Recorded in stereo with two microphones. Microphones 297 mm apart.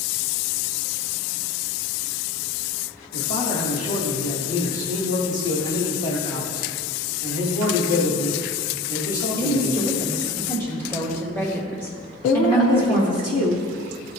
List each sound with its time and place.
3.1 s a man speaking: 60° left (ahead or behind), 1.7 m
9.4 s a woman speaking: 10° left (ahead or behind), 1.6 m
12.2 s a woman speaking: 60° left (ahead or behind), 0.8 m